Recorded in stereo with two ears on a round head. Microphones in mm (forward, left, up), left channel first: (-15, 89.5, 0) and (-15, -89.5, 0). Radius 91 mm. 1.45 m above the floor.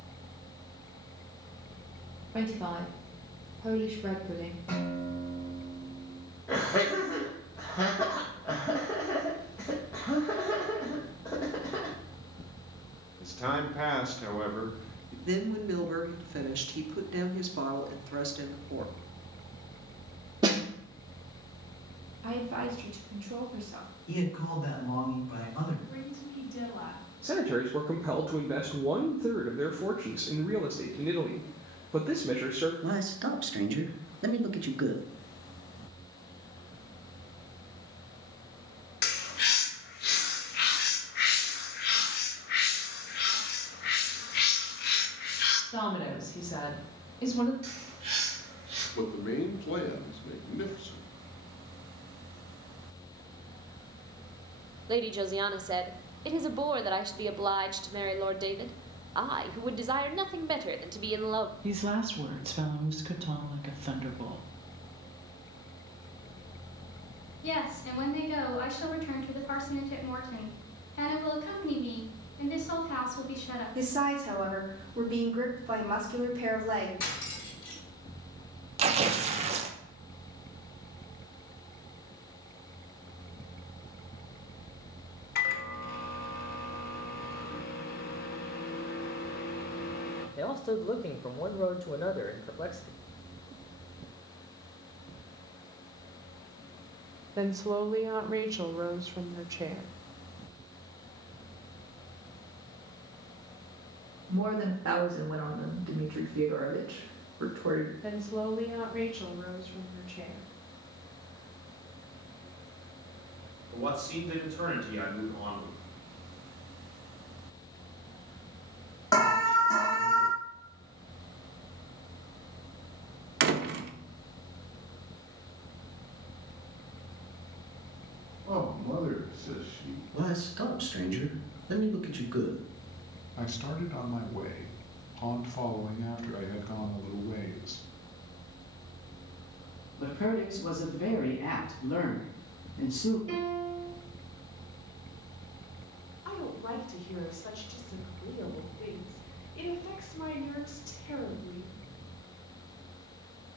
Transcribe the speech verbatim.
twenty-five. Polish bread pudding. As time passed, however... Then when Milburn had finished, he put down his bottle and thrust in the cork. I advised her to control herself. He had called that longing by other names. Senators were compelled to invest one-third of their fortunes in real estate in Italy. But this measure served... Why, stop, stranger. Let me look at you good. Dominoes, he said, is one of the... But the main plan is magnificent. Lady Josiana said, "It is a bore that I should be obliged to marry Lord David. I, who would desire nothing better than to be in love." These last words fell on Mousqueton like a thunderbolt. Yes, and when they go, I shall return to the parsonage at Morton. Hannah will accompany me, and this old house will be shut up. His sides, however, were being gripped by a muscular pair of legs. They all stood looking from one road to another in perplexity. Then slowly Aunt Rachel rose from her chair. "More than a thousand went on them, Dmitri Fyodorovich," retorted. Then slowly Aunt Rachel rose from her chair. For what seemed an eternity, I moved onward. "Oh, Mother," says she. "Why, stop, stranger. Let me look at you good." I started on my way, Aunt following after I had gone a little ways. But Curtis was a very apt learner, and soon... "I don't like to hear of such disagreeable things. It affects my nerves terribly."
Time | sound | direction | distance
2.3 | a woman speaking | 10° right (ahead or behind) | 1.0 m
4.7 | a guitar | 10° left (ahead or behind) | 2.5 m
6.5 | laughter | 10° left (ahead or behind) | 1.3 m
13.2 | a man speaking | centre (ahead or behind) | 1.5 m
15.2 | a woman speaking | 60° right (ahead or behind) | 1.1 m
20.4 | a snare drum | 20° right (ahead or behind) | 1.1 m
22.2 | a woman speaking | 85° right | 2.5 m
24.1 | a man speaking | 80° left | 3 m
25.9 | a woman speaking | 65° left (ahead or behind) | 3.5 m
27.2 | a man speaking | 10° right (ahead or behind) | 0.7 m
32.8 | a man speaking | 60° right (ahead or behind) | 1.0 m
39.0 | a bird | 50° left (ahead or behind) | 0.5 m
45.7 | a woman speaking | 20° left (ahead or behind) | 1.4 m
47.6 | a bird | 30° right (ahead or behind) | 1.8 m
49.0 | a man speaking | 65° left (ahead or behind) | 1.0 m
54.9 | a woman speaking | 20° right (ahead or behind) | 0.5 m
61.6 | a woman speaking | 30° right (ahead or behind) | 1.1 m
67.4 | a woman speaking | 65° left (ahead or behind) | 2 m
73.8 | a woman speaking | 25° right (ahead or behind) | 3 m
77.0 | cutlery clinking | 65° left (ahead or behind) | 3 m
78.8 | tearing paper | 30° right (ahead or behind) | 0.6 m
85.3 | a microwave | 50° left (ahead or behind) | 1.0 m
90.4 | a man speaking | 25° left (ahead or behind) | 0.6 m
97.4 | a woman speaking | 20° right (ahead or behind) | 0.6 m
104.3 | a woman speaking | 75° right (ahead or behind) | 1.2 m
108.0 | a woman speaking | 5° left (ahead or behind) | 1.7 m
113.7 | a man speaking | 45° right (ahead or behind) | 3 m
119.1 | an alarm | 20° left (ahead or behind) | 1.4 m
123.4 | a door slam | 55° right (ahead or behind) | 0.6 m
128.4 | a man speaking | 40° right (ahead or behind) | 3 m
130.1 | a man speaking | 70° right (ahead or behind) | 2.0 m
133.4 | a man speaking | 40° left (ahead or behind) | 1.0 m
140.0 | a man speaking | 65° left (ahead or behind) | 2.5 m
143.3 | a piano | 25° right (ahead or behind) | 3 m
146.2 | a woman speaking | 80° left | 1.7 m